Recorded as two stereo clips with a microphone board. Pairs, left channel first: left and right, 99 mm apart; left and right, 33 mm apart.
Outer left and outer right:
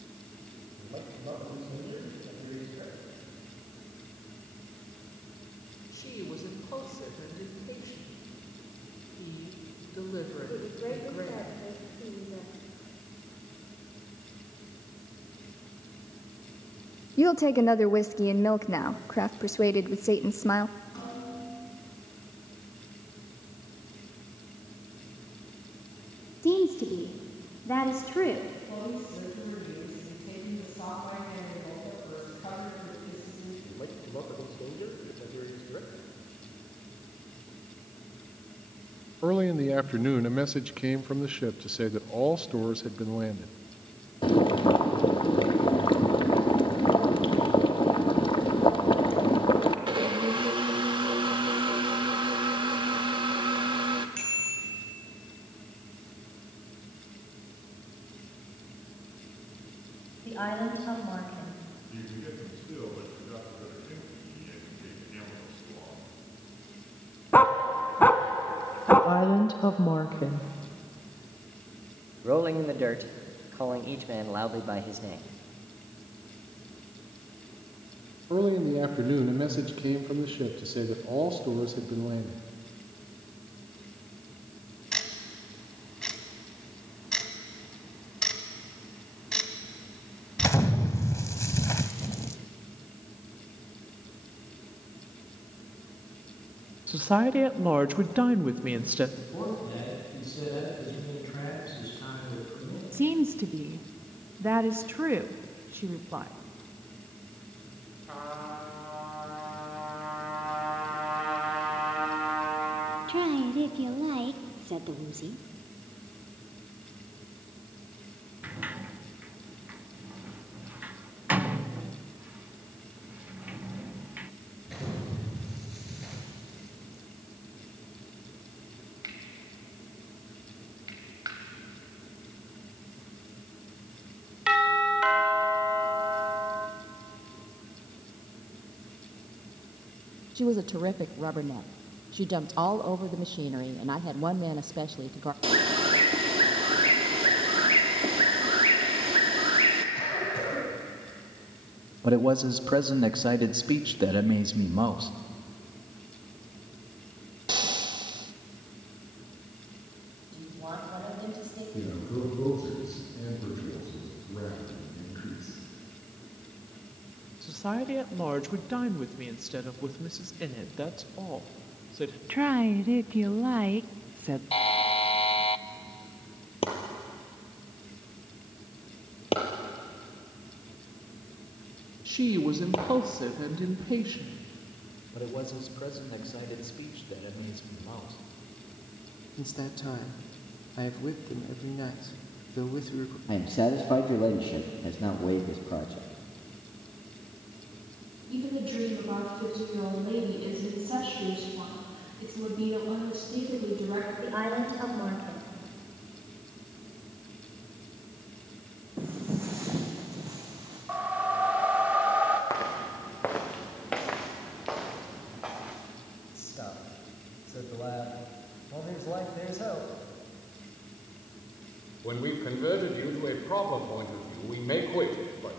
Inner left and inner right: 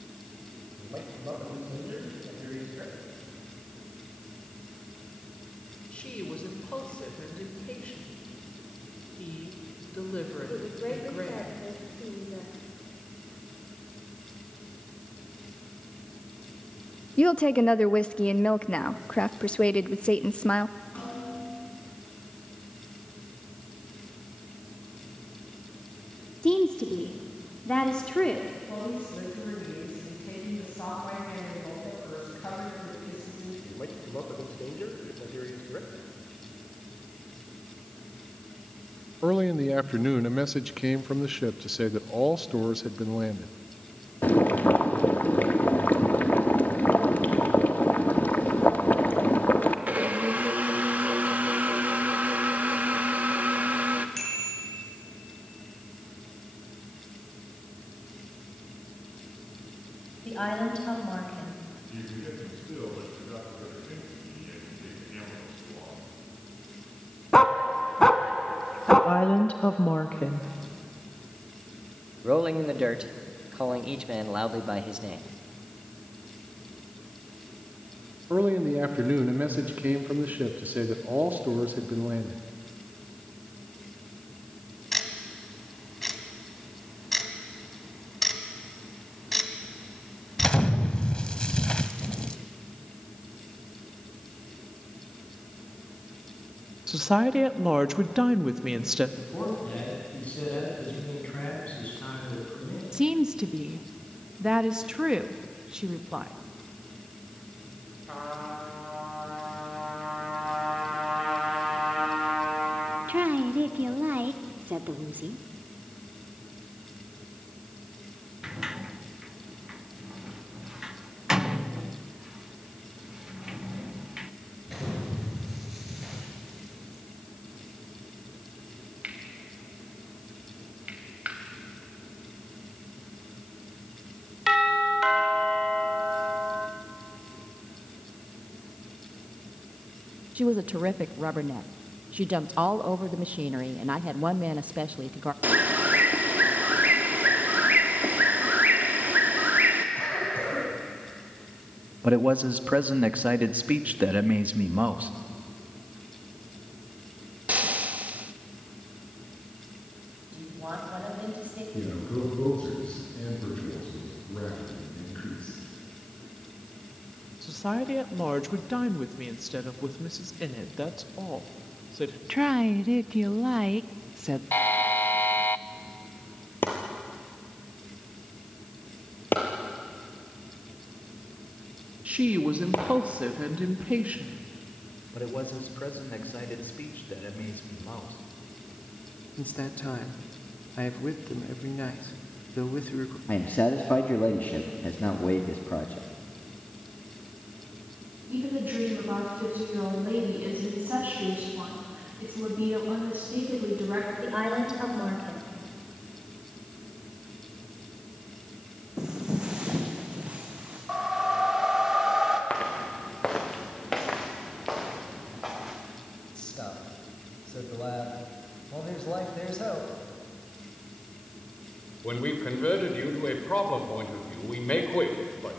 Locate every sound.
0.8 s a man speaking: 70° right (ahead or behind), 4 m; by 2.9 s 65° right (ahead or behind), 6 m
5.9 s a woman speaking: 35° left (ahead or behind), 3.5 m
10.5 s a woman speaking: 30° left (ahead or behind), 3.5 m
17.2 s a woman speaking: 30° left (ahead or behind), 0.6 m
20.9 s a snare drum: 45° left (ahead or behind), 9.5 m
26.4 s a woman speaking: 30° left (ahead or behind), 1.7 m
28.7 s a woman speaking: 70° left (ahead or behind), 6 m
33.6 s a man speaking: 50° left (ahead or behind), 2.5 m
39.2 s a man speaking: 10° right (ahead or behind), 0.7 m
44.2 s boiling: 60° left (ahead or behind), 1.2 m
49.9 s a blender: 55° right (ahead or behind), 1.3 m
54.2 s a bicycle bell: 10° left (ahead or behind), 8 m
60.2 s a woman speaking: 20° left (ahead or behind), 5.5 m
61.9 s a man speaking: 10° left (ahead or behind), 7.5 m
67.3 s a dog barking: 20° left (ahead or behind), 1.9 m
68.9 s a woman speaking: 45° left (ahead or behind), 0.9 m
72.2 s a man speaking: 25° right (ahead or behind), 1.5 m
78.3 s a man speaking: 65° right (ahead or behind), 1.5 m
84.9 s ticking: 5° left (ahead or behind), 2 m
90.4 s an explosion: 30° left (ahead or behind), 1.2 m
96.9 s a woman speaking: 15° right (ahead or behind), 1.1 m
99.2 s a man speaking: 40° left (ahead or behind), 8 m
102.9 s a woman speaking: 25° right (ahead or behind), 1.2 m
108.1 s a trumpet: 5° right (ahead or behind), 5 m
113.1 s a woman speaking: 65° right (ahead or behind), 1.4 m
118.4 s a sliding door: 15° right (ahead or behind), 0.6 m
124.7 s an explosion: centre (ahead or behind), 7.5 m
129.0 s cutlery clinking: 40° right (ahead or behind), 3 m
134.5 s a doorbell: 10° right (ahead or behind), 4.5 m
140.3 s a woman speaking: 45° right (ahead or behind), 0.6 m
145.4 s a bird: 70° right (ahead or behind), 1.7 m
149.9 s a cough: 70° left (ahead or behind), 8 m
152.0 s a man speaking: 50° right (ahead or behind), 1.1 m
157.5 s frying: 50° right (ahead or behind), 0.6 m
160.3 s a woman speaking: 50° right (ahead or behind), 6.5 m
161.7 s a man speaking: 35° left (ahead or behind), 9.5 m
167.4 s a woman speaking: 5° right (ahead or behind), 1.3 m
172.3 s a woman speaking: 20° right (ahead or behind), 0.6 m
174.5 s a buzzer: 80° left, 0.5 m
176.6 s chopping: 75° left (ahead or behind), 3.5 m
182.1 s a woman speaking: 45° right (ahead or behind), 1.5 m
185.1 s a man speaking: 65° left (ahead or behind), 2.5 m
189.4 s a man speaking: 55° left (ahead or behind), 1.6 m
193.3 s a man speaking: 60° left (ahead or behind), 1.7 m
198.3 s a woman speaking: 65° right (ahead or behind), 7 m
204.2 s a woman speaking: 20° right (ahead or behind), 4 m
209.0 s footsteps: 20° right (ahead or behind), 3.5 m; by 210.8 s 45° right (ahead or behind), 4.5 m
210.9 s a whoosh: 15° right (ahead or behind), 2.5 m
212.5 s footsteps: 35° left (ahead or behind), 3.5 m; by 215.8 s 10° right (ahead or behind), 5.5 m
216.3 s a man speaking: 25° left (ahead or behind), 4 m
222.0 s a man speaking: 45° left (ahead or behind), 3 m